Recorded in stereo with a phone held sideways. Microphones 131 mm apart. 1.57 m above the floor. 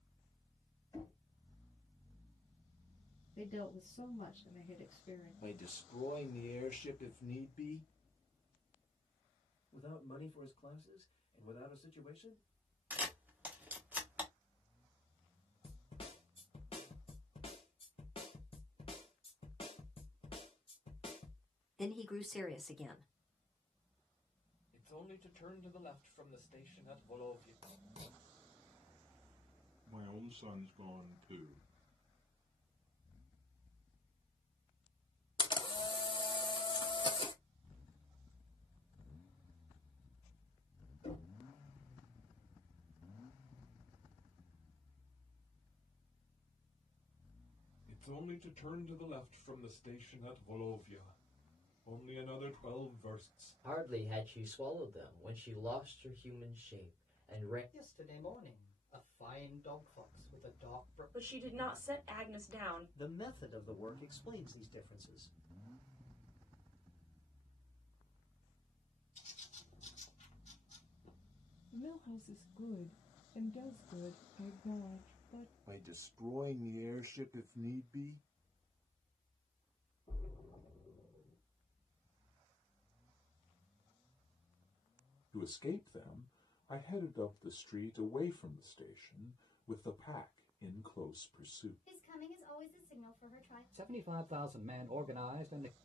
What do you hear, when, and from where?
0.9 s knocking: 30° left (ahead or behind), 2.5 m
3.4 s a woman speaking: 70° left (ahead or behind), 1.7 m
5.4 s a man speaking: 85° left, 1.3 m
9.7 s a man speaking: 50° left (ahead or behind), 2.5 m
12.9 s a camera shutter: 10° right (ahead or behind), 1.2 m
15.6 s a snare drum: 45° left (ahead or behind), 1.3 m
21.8 s a woman speaking: centre (ahead or behind), 1.1 m
24.7 s a man speaking: 80° left, 2.5 m
27.6 s writing: 45° right (ahead or behind), 1.3 m
29.9 s a man speaking: 45° right (ahead or behind), 1.5 m
35.4 s a camera shutter: 40° left (ahead or behind), 0.8 m
41.0 s knocking: 50° left (ahead or behind), 2.5 m
47.9 s a man speaking: 70° left (ahead or behind), 1.8 m
53.6 s a man speaking: 10° right (ahead or behind), 1.7 m
57.7 s a man speaking: 80° left, 2.5 m
61.1 s a woman speaking: 20° right (ahead or behind), 1.8 m
63.0 s a man speaking: 40° left (ahead or behind), 1.2 m
69.2 s a bird: 65° left (ahead or behind), 1.2 m
71.7 s a woman speaking: 65° left (ahead or behind), 0.7 m
75.7 s a man speaking: 25° right (ahead or behind), 0.8 m
80.1 s a splash: 45° left (ahead or behind), 2.5 m
85.3 s a man speaking: 30° left (ahead or behind), 1.5 m
91.9 s a woman speaking: 80° left, 1.9 m
93.7 s a man speaking: 55° right (ahead or behind), 0.6 m